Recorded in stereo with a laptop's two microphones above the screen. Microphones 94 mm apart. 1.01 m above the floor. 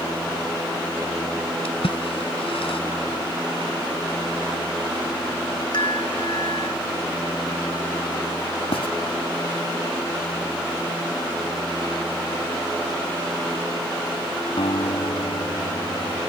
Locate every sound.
1.6 s a splash: 80° left
5.7 s a bell: 55° left (ahead or behind)
8.7 s writing: 80° left
14.6 s a guitar: 85° left